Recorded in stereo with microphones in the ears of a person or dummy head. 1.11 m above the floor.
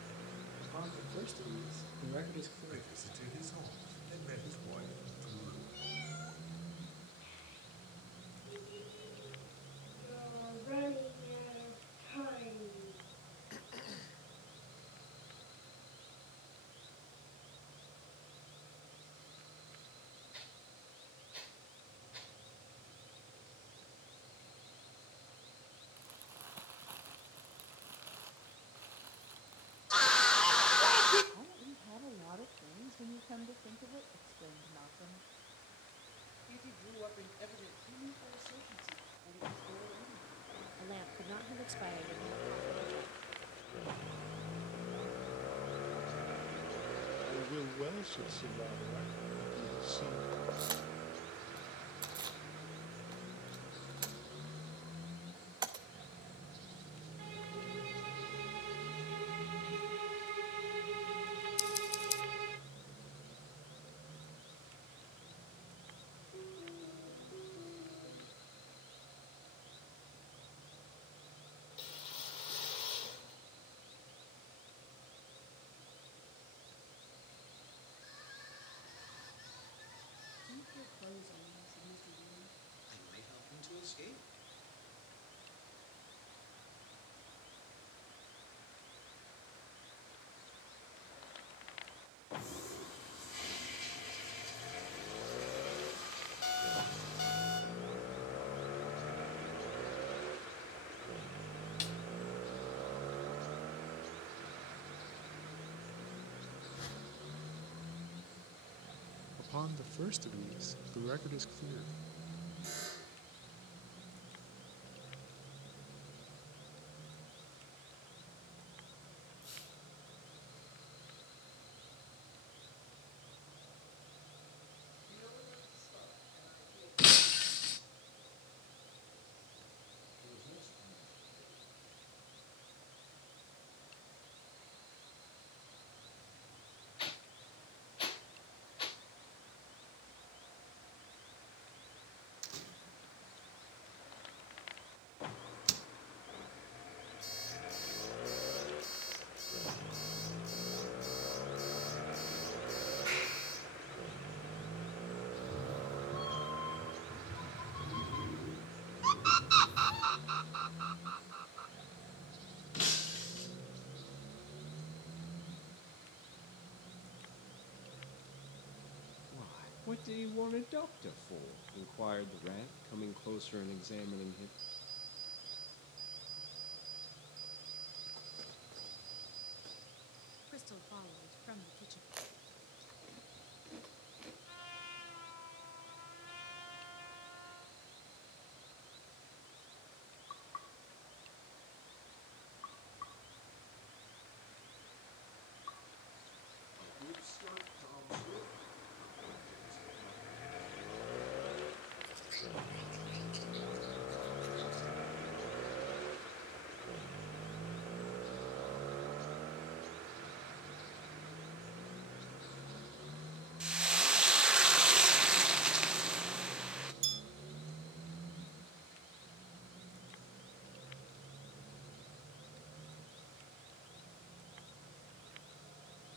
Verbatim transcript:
Upon the first of these, the record is clear. Visited his home and met his wife, Drew. You're running out of time. When you come to think of it, exclaimed Malcolm. Katie grew up in evident human uncertainty, and it was very lonely. A lamp could not have expired in her coffin. I will well, said Silvana. You will see. I might help him to escape. Upon the first of these, the record is clear. What did he want a doctor for? Inquired the rat, coming closer and examining him. Crystal followed from the kitchen. A good start, Tom Swift.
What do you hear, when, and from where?
0.6 s a man speaking: 30° right (ahead or behind), 3.5 m; by 3.0 s 50° right (ahead or behind), 1.6 m
2.7 s a man speaking: 65° right (ahead or behind), 3 m
5.7 s a cat meowing: 10° left (ahead or behind), 3.5 m
7.2 s a child speaking: 75° left (ahead or behind), 7 m
13.5 s throat clearing: 50° left (ahead or behind), 0.7 m
20.3 s a whoosh: 10° right (ahead or behind), 2.5 m
26.0 s crumpling: 10° right (ahead or behind), 0.5 m
29.9 s a scream: 5° left (ahead or behind), 1.5 m
31.3 s a woman speaking: 25° right (ahead or behind), 1.4 m
36.5 s a woman speaking: 20° left (ahead or behind), 2.5 m
37.9 s a woman speaking: 15° right (ahead or behind), 2 m
40.8 s a woman speaking: 25° right (ahead or behind), 0.7 m
47.3 s a man speaking: 5° right (ahead or behind), 1.4 m
50.3 s keys jangling: 20° right (ahead or behind), 0.9 m
57.2 s a violin: 35° right (ahead or behind), 0.8 m
61.6 s scissors: 55° left (ahead or behind), 0.5 m
66.3 s a piano: 60° left (ahead or behind), 9 m
71.7 s a whoosh: 30° left (ahead or behind), 1.3 m
77.9 s crying: 80° left, 7.5 m
80.4 s a woman speaking: 60° left (ahead or behind), 2 m
82.9 s a man speaking: 60° left (ahead or behind), 3.5 m
92.4 s a toilet flushing: 55° left (ahead or behind), 9.5 m
96.4 s an alarm: 80° left, 4.5 m
101.8 s a snare drum: 40° left (ahead or behind), 1.7 m
106.8 s a whoosh: 30° left (ahead or behind), 2 m
109.4 s a man speaking: 80° right, 0.5 m
112.6 s a buzzer: 30° right (ahead or behind), 5 m
119.4 s tearing paper: 65° left (ahead or behind), 5.5 m
125.0 s a woman speaking: 55° left (ahead or behind), 6.5 m
127.0 s breaking glass: 45° left (ahead or behind), 0.8 m
130.2 s a man speaking: 85° left, 5.5 m
137.0 s a whoosh: 30° left (ahead or behind), 0.9 m
142.4 s a door slam: 70° right (ahead or behind), 1.0 m
147.2 s an alarm clock: 55° left (ahead or behind), 6 m
152.8 s a clap: 20° right (ahead or behind), 6.5 m
155.3 s a cat meowing: 30° left (ahead or behind), 4 m
159.0 s a scream: 80° right, 0.5 m
162.7 s breaking glass: 40° left (ahead or behind), 1.8 m
169.3 s a man speaking: 55° left (ahead or behind), 0.6 m
174.6 s an alarm clock: 65° right (ahead or behind), 2 m
180.5 s a woman speaking: 60° left (ahead or behind), 0.9 m
182.1 s chewing: 5° right (ahead or behind), 1.4 m
184.4 s a trumpet: 80° left, 8.5 m
190.3 s knocking: 25° left (ahead or behind), 1.8 m
196.8 s a man speaking: 55° left (ahead or behind), 9 m
202.1 s chewing: 40° left (ahead or behind), 8.5 m
213.6 s frying: centre (ahead or behind), 0.5 m
217.0 s a bell: 35° right (ahead or behind), 1.6 m